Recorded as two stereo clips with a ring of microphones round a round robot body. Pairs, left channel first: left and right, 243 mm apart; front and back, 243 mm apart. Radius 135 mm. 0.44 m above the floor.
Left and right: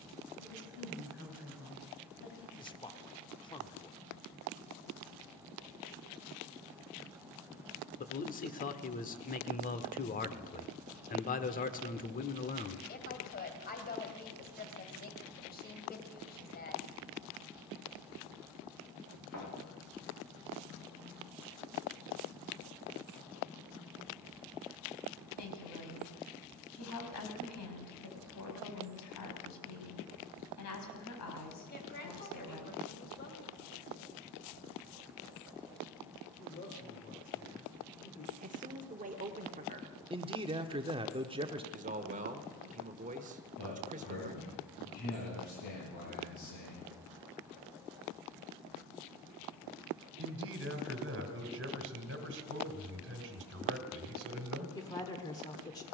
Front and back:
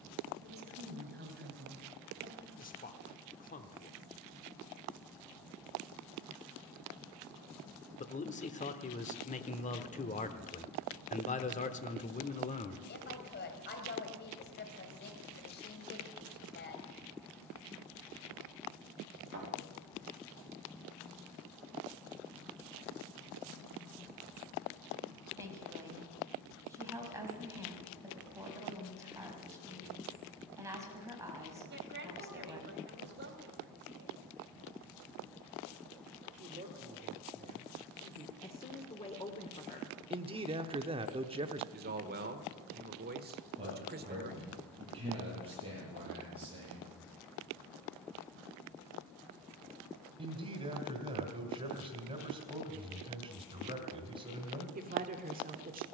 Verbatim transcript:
But Lucy thought he was making love too ardently, and by those arts known to women alone. If I could, I'd go and meet the strips of zinc that the machine gives you, she said. Thank you, ladies. She held out her hand with a cordial and childish ease, and as for her eyes, your friends have their weapons as well. As soon as the way opened for her. Indeed, after that, though Jefferson is all well, and her voice, but crisper. You can't understand what I am saying. Indeed, after that, though Jefferson never spoke his intentions directly, he said in She flattered herself that she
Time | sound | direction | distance
0.4 | a woman speaking | 135° left | 3.5 m
2.6 | a man speaking | 30° left | 1.0 m
8.0 | a man speaking | 45° left | 1.0 m
12.9 | a woman speaking | 40° left | 3 m
19.3 | a thud | 130° left | 8.5 m
25.4 | a woman speaking | 105° left | 4 m
31.7 | a woman speaking | 140° left | 3 m
36.3 | a man speaking | 140° left | 1.6 m
38.4 | a woman speaking | 55° right | 1.2 m
40.1 | a man speaking | 135° right | 0.8 m
41.7 | a man speaking | 140° right | 1.1 m
43.6 | a man speaking | 110° left | 9 m
50.2 | a man speaking | 115° right | 1.9 m
54.8 | a woman speaking | 155° left | 1.3 m